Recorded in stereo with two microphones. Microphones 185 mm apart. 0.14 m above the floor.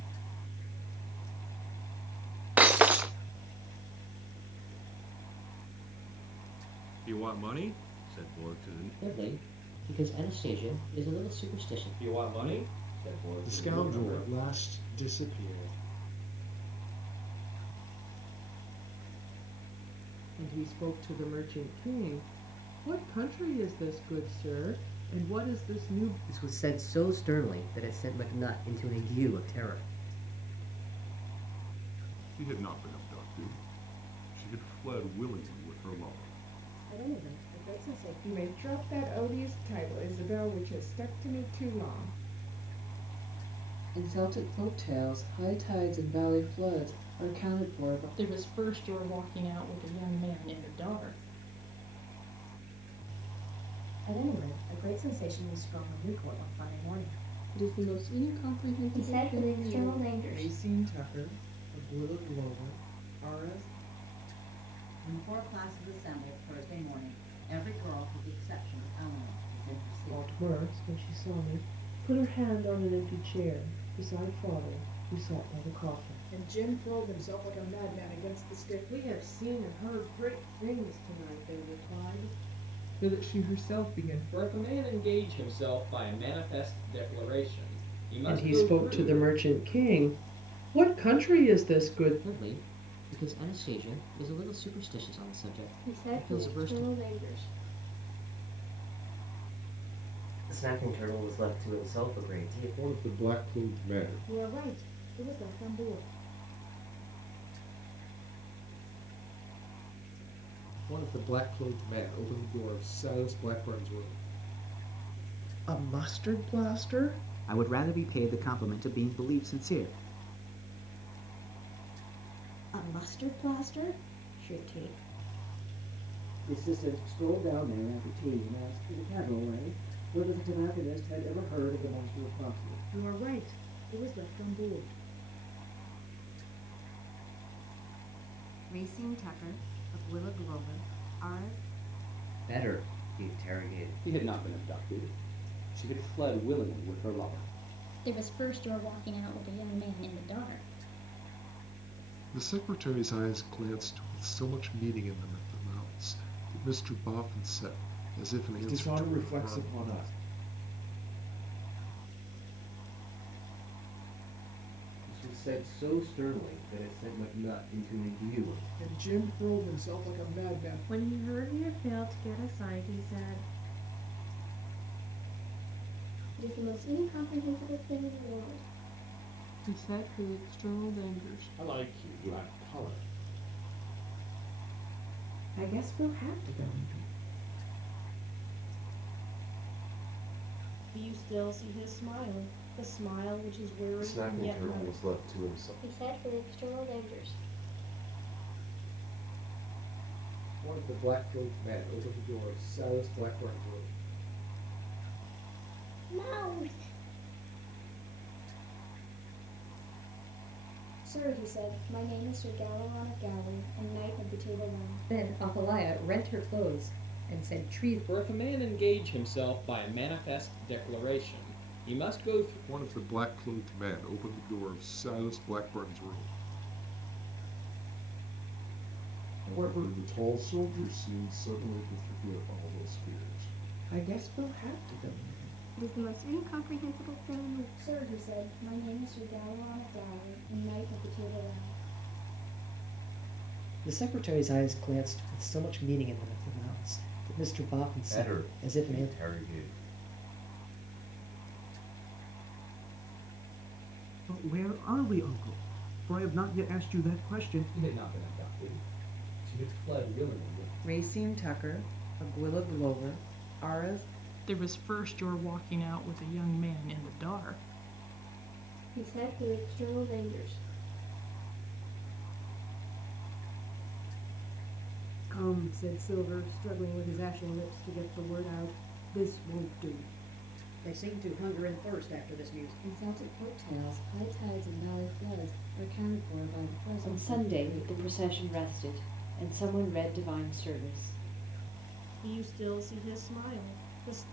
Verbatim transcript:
You want money? Said Borgtooth. Fiddly, because Anastasia is a little superstitious. You want money? Said Borgtooth. The scoundrel at last disappeared. And he spoke to the merchant king. What country is this, good sir? And what is this new... This was said so sternly that it sent McNutt into an ague of terror. She had not been abducted. She had fled willingly with her lover. At any event, the princess said, "You may drop that odious title, Isabel, which has stuck to me too long." In Celtic folk tales, high tides and valley floods are accounted for. There was first your walking out with a young man in the dark. At any rate, a great sensation was sprung on Newport one Friday morning. It is the most incomprehensible... He said for the external dangers. Racine Tucker, of Blue and Glover, R S. When the four classes assembled Thursday morning, every girl, with the exception of Eleanor, was in her seat. Worse, when she saw me, put her hand on an empty chair beside Father, who sat by the coffin. And Jim hurled himself like a madman against the stick. "We have seen and heard great things tonight," they replied. So that she herself began. For if a man engage himself by a manifest declaration, he must. And he spoke to the merchant king. "What country is this, good?" Thirdly, because Anastasia is a little superstitious on the subject. He said for the external dangers. The snapping turtle was left to himself a great deal. What if the black-clothed matter? You are right. It was left on board. One of the black-clothed men opened the door of Silas Blackburn's room. "A mustard plaster?" I would rather be paid the compliment of being believed sincere. "A mustard plaster?" shrieked he. The assistant strolled down there after tea and asked, in a casual way, whether the tobacconist had ever heard of the master of plaster. "You are right. It was left on board." Racine Tucker, of Willow Glover, R S. Better, he interrogated. He had not been abducted. She had fled willingly with her lover. There was first your walking out with a young man in the dark. The secretary's eyes glanced with so much meaning in them at the mountains that Mister Boffin said, as if in answer to dishonor reflects upon us. This was said so sternly that it sent McNutt into an ague. And Jim hurled himself like a madman. When he heard we had failed to get a sight, he said, "It is the most incomprehensible thing in the world." He said for the external dangers. "I like you, black color." "I guess we'll have to go with him." Do you still see his smile? The smile which is weary and yet the snapping turtle was left to himself. He said for the external dangers. One of the black-clothed men opened the door of Silas Blackburn's room. "Mouth!" "Sir," he said, "my name is Sir Galeron of Galley, and Knight of the Table Round." Then Athaliah rent her clothes and said treason. For if a man engage himself by a manifest declaration, he must go through. One of the black-clothed men opened the door of Silas Blackburn's room. However, the tall soldier seemed suddenly to forget all those fears. "I guess we'll have to go with him." It is the most incomprehensible thing in the world. "Sir," he said, "my name is Sir Galeron of Galley, and Knight of the Table Round." The secretary's eyes glanced with so much meaning in them at the mountains that Mister Boffin said, Better, as if an interrogated. "But where are we, Uncle? For I have not yet asked you that question." He had not been abducted. She had fled willingly. Racine Tucker, Aguilla Glover, Aras. There was first your walking out with a young man in the dark. He said for the external dangers. "Come," said Silver, struggling with his ashen lips to get the word out. "This won't do." They seem to hunger and thirst after this music. In Celtic folk tales, high tides and valley floods are accounted for by the presence. On Sunday, the procession rested, and someone read divine service. Do you still see his smile? The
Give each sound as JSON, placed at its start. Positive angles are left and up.
{"t": 2.6, "sound": "breaking glass", "side_deg": -10, "distance_m": 0.8}
{"t": 7.1, "sound": "a man speaking", "side_deg": 0, "distance_m": 1.3}
{"t": 9.0, "sound": "a man speaking", "side_deg": -30, "distance_m": 3.5}
{"t": 12.0, "sound": "a man speaking", "side_deg": -40, "distance_m": 4.0}
{"t": 13.4, "sound": "a man speaking", "side_deg": 40, "distance_m": 1.6}
{"t": 20.4, "sound": "a woman speaking", "side_deg": -25, "distance_m": 1.2}
{"t": 26.3, "sound": "a man speaking", "side_deg": 15, "distance_m": 2.0}
{"t": 32.4, "sound": "a man speaking", "side_deg": 10, "distance_m": 1.6}
{"t": 36.9, "sound": "a woman speaking", "side_deg": -75, "distance_m": 8.0}
{"t": 38.2, "sound": "a woman speaking", "side_deg": -10, "distance_m": 3.5}
{"t": 44.0, "sound": "a woman speaking", "side_deg": -55, "distance_m": 7.0}
{"t": 48.2, "sound": "a woman speaking", "side_deg": -25, "distance_m": 4.0}
{"t": 54.0, "sound": "a woman speaking", "side_deg": -80, "distance_m": 8.0}
{"t": 57.5, "sound": "a woman speaking", "side_deg": 25, "distance_m": 3.0}
{"t": 58.9, "sound": "a woman speaking", "side_deg": -55, "distance_m": 7.5}
{"t": 60.3, "sound": "a woman speaking", "side_deg": -65, "distance_m": 3.5}
{"t": 65.0, "sound": "a woman speaking", "side_deg": -80, "distance_m": 8.0}
{"t": 70.1, "sound": "a woman speaking", "side_deg": -50, "distance_m": 3.5}
{"t": 76.3, "sound": "a woman speaking", "side_deg": 60, "distance_m": 2.5}
{"t": 78.9, "sound": "a woman speaking", "side_deg": -70, "distance_m": 4.0}
{"t": 83.0, "sound": "a woman speaking", "side_deg": 50, "distance_m": 1.9}
{"t": 84.3, "sound": "a man speaking", "side_deg": -75, "distance_m": 5.5}
{"t": 88.3, "sound": "a woman speaking", "side_deg": -50, "distance_m": 3.5}
{"t": 92.2, "sound": "a man speaking", "side_deg": -25, "distance_m": 1.7}
{"t": 95.8, "sound": "a woman speaking", "side_deg": -75, "distance_m": 7.0}
{"t": 100.5, "sound": "a man speaking", "side_deg": -80, "distance_m": 7.5}
{"t": 102.8, "sound": "a man speaking", "side_deg": -50, "distance_m": 1.5}
{"t": 104.3, "sound": "a woman speaking", "side_deg": -20, "distance_m": 3.5}
{"t": 110.9, "sound": "a man speaking", "side_deg": 35, "distance_m": 1.9}
{"t": 115.7, "sound": "a woman speaking", "side_deg": 0, "distance_m": 2.5}
{"t": 117.5, "sound": "a man speaking", "side_deg": 20, "distance_m": 1.1}
{"t": 122.7, "sound": "a woman speaking", "side_deg": 35, "distance_m": 1.9}
{"t": 126.5, "sound": "a man speaking", "side_deg": -50, "distance_m": 6.5}
{"t": 132.9, "sound": "a woman speaking", "side_deg": -50, "distance_m": 1.8}
{"t": 138.7, "sound": "a woman speaking", "side_deg": 5, "distance_m": 1.5}
{"t": 142.5, "sound": "a man speaking", "side_deg": -65, "distance_m": 3.0}
{"t": 144.1, "sound": "a man speaking", "side_deg": 20, "distance_m": 3.0}
{"t": 148.1, "sound": "a woman speaking", "side_deg": 30, "distance_m": 2.5}
{"t": 152.3, "sound": "a man speaking", "side_deg": -5, "distance_m": 1.3}
{"t": 158.6, "sound": "a man speaking", "side_deg": -50, "distance_m": 3.5}
{"t": 165.1, "sound": "a man speaking", "side_deg": -75, "distance_m": 4.5}
{"t": 168.8, "sound": "a woman speaking", "side_deg": -50, "distance_m": 2.5}
{"t": 170.9, "sound": "a woman speaking", "side_deg": 0, "distance_m": 1.9}
{"t": 176.4, "sound": "a woman speaking", "side_deg": -75, "distance_m": 5.5}
{"t": 179.7, "sound": "a woman speaking", "side_deg": 25, "distance_m": 1.5}
{"t": 181.6, "sound": "a man speaking", "side_deg": -25, "distance_m": 4.0}
{"t": 185.6, "sound": "a woman speaking", "side_deg": -70, "distance_m": 3.5}
{"t": 190.9, "sound": "a woman speaking", "side_deg": -35, "distance_m": 3.5}
{"t": 194.0, "sound": "a man speaking", "side_deg": -20, "distance_m": 4.0}
{"t": 195.8, "sound": "a woman speaking", "side_deg": -30, "distance_m": 5.5}
{"t": 200.6, "sound": "a man speaking", "side_deg": -70, "distance_m": 5.0}
{"t": 206.1, "sound": "a child speaking", "side_deg": 5, "distance_m": 3.0}
{"t": 211.1, "sound": "a woman speaking", "side_deg": -50, "distance_m": 5.0}
{"t": 215.1, "sound": "a woman speaking", "side_deg": -60, "distance_m": 3.0}
{"t": 218.1, "sound": "a man speaking", "side_deg": 30, "distance_m": 2.5}
{"t": 222.7, "sound": "a man speaking", "side_deg": 0, "distance_m": 1.1}
{"t": 229.5, "sound": "a man speaking", "side_deg": -50, "distance_m": 6.0}
{"t": 233.9, "sound": "a woman speaking", "side_deg": -60, "distance_m": 5.5}
{"t": 235.8, "sound": "a woman speaking", "side_deg": -10, "distance_m": 1.1}
{"t": 237.8, "sound": "a woman speaking", "side_deg": -70, "distance_m": 5.5}
{"t": 243.8, "sound": "a man speaking", "side_deg": -5, "distance_m": 2.5}
{"t": 248.1, "sound": "a man speaking", "side_deg": -80, "distance_m": 8.0}
{"t": 254.3, "sound": "a man speaking", "side_deg": -10, "distance_m": 1.1}
{"t": 257.7, "sound": "a man speaking", "side_deg": -60, "distance_m": 5.5}
{"t": 260.8, "sound": "a woman speaking", "side_deg": 10, "distance_m": 2.5}
{"t": 264.5, "sound": "a woman speaking", "side_deg": 5, "distance_m": 1.0}
{"t": 268.9, "sound": "a woman speaking", "side_deg": -75, "distance_m": 4.5}
{"t": 275.3, "sound": "a woman speaking", "side_deg": 10, "distance_m": 1.5}
{"t": 280.8, "sound": "a man speaking", "side_deg": -65, "distance_m": 4.0}
{"t": 282.8, "sound": "a woman speaking", "side_deg": -65, "distance_m": 5.0}
{"t": 287.0, "sound": "a woman speaking", "side_deg": -10, "distance_m": 4.0}
{"t": 292.2, "sound": "a woman speaking", "side_deg": -40, "distance_m": 2.0}